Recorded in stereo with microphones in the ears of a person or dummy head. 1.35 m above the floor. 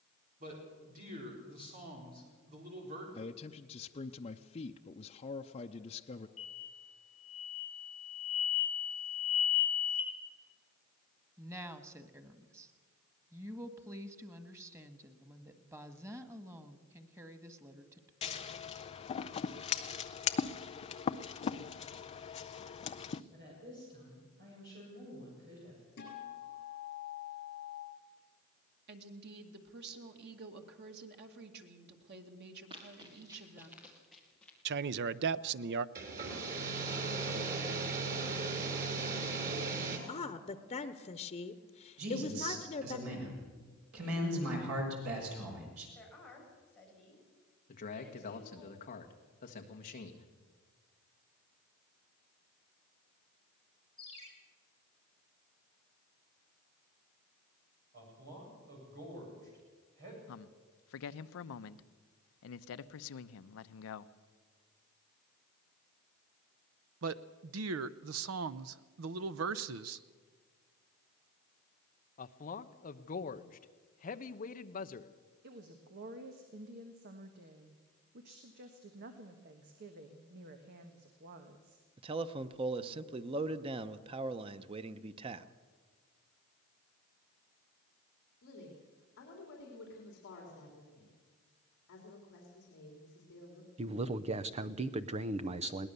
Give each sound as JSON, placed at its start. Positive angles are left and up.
{"t": 0.4, "sound": "a man speaking", "side_deg": -45, "distance_m": 4.5}
{"t": 3.1, "sound": "a man speaking", "side_deg": 30, "distance_m": 0.6}
{"t": 6.4, "sound": "an explosion", "side_deg": 40, "distance_m": 2.5}
{"t": 11.4, "sound": "a woman speaking", "side_deg": -20, "distance_m": 1.5}
{"t": 18.2, "sound": "scissors", "side_deg": 30, "distance_m": 0.5}
{"t": 23.3, "sound": "a woman speaking", "side_deg": -50, "distance_m": 7.5}
{"t": 26.0, "sound": "a guitar", "side_deg": 55, "distance_m": 6.5}
{"t": 28.9, "sound": "a woman speaking", "side_deg": -60, "distance_m": 2.0}
{"t": 32.7, "sound": "running footsteps", "side_deg": -25, "distance_m": 2.5}
{"t": 34.6, "sound": "a man speaking", "side_deg": -65, "distance_m": 0.6}
{"t": 36.0, "sound": "a hair dryer", "side_deg": -50, "distance_m": 3.5}
{"t": 40.1, "sound": "a woman speaking", "side_deg": 30, "distance_m": 0.9}
{"t": 42.0, "sound": "a man speaking", "side_deg": -90, "distance_m": 6.0}
{"t": 46.0, "sound": "a woman speaking", "side_deg": 5, "distance_m": 6.5}
{"t": 47.7, "sound": "a man speaking", "side_deg": 40, "distance_m": 1.7}
{"t": 54.0, "sound": "a ringtone", "side_deg": -35, "distance_m": 3.0}
{"t": 57.9, "sound": "a man speaking", "side_deg": -55, "distance_m": 7.0}
{"t": 60.3, "sound": "a man speaking", "side_deg": 70, "distance_m": 0.8}
{"t": 67.0, "sound": "a man speaking", "side_deg": -75, "distance_m": 0.7}
{"t": 72.2, "sound": "a man speaking", "side_deg": 40, "distance_m": 0.8}
{"t": 75.4, "sound": "a woman speaking", "side_deg": -50, "distance_m": 1.4}
{"t": 82.0, "sound": "a man speaking", "side_deg": -35, "distance_m": 0.8}
{"t": 88.4, "sound": "a woman speaking", "side_deg": 55, "distance_m": 3.0}
{"t": 93.8, "sound": "a man speaking", "side_deg": -30, "distance_m": 0.7}